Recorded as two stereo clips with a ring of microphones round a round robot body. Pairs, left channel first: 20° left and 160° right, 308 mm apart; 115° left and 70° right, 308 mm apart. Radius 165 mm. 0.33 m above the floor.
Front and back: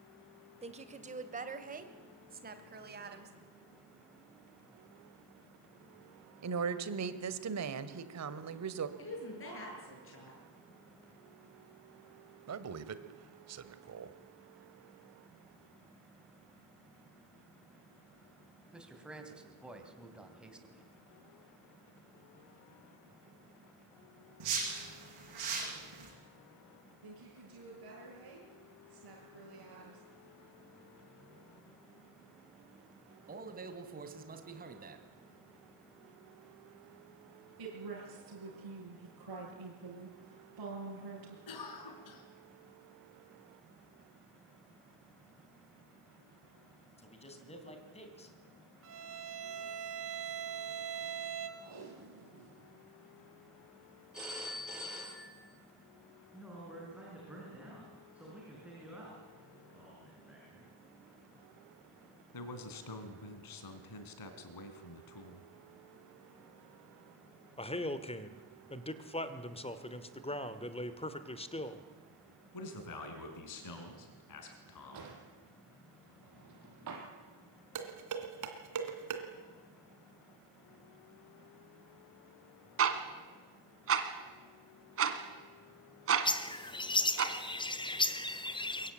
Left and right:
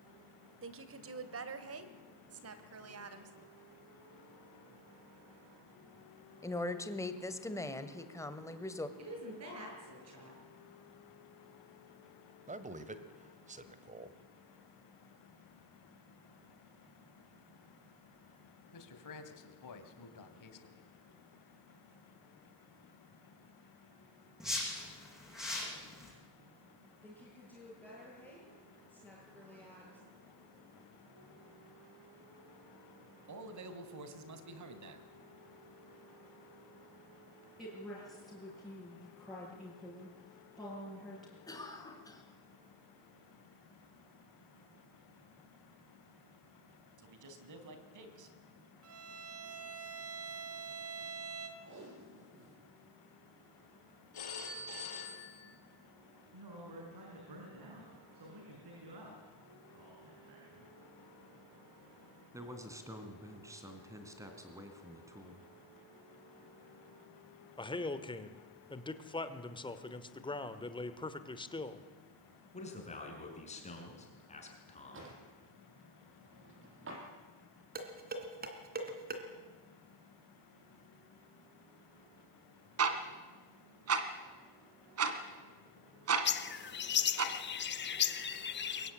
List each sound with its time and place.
0.6 s a woman speaking: 95° right, 2.0 m; by 3.4 s 100° right, 3 m
6.4 s a woman speaking: 170° right, 1.9 m
9.0 s a woman speaking: 30° right, 7.5 m
12.5 s a man speaking: 130° right, 1.7 m
18.7 s a man speaking: 115° left, 3 m
24.4 s a whoosh: 155° right, 8 m
27.0 s a woman speaking: 150° right, 8.5 m
33.3 s a man speaking: 95° right, 2.5 m
37.6 s a woman speaking: 160° right, 7.5 m
41.5 s a cough: 35° left, 4 m
47.0 s a man speaking: 45° right, 3.5 m
48.8 s a violin: 110° right, 2.5 m
51.6 s tape being pulled: 120° right, 9 m
54.1 s a phone ringing: 115° left, 7.5 m
56.3 s a man speaking: 70° right, 6 m
62.3 s a man speaking: 15° left, 3.5 m
67.6 s a man speaking: 65° left, 1.6 m
72.5 s a man speaking: 45° left, 5 m
74.9 s a drawer: 120° right, 5 m
77.8 s dishes clattering: 130° right, 2.5 m
82.8 s ticking: 110° right, 2 m
86.2 s a bird: 90° left, 1.3 m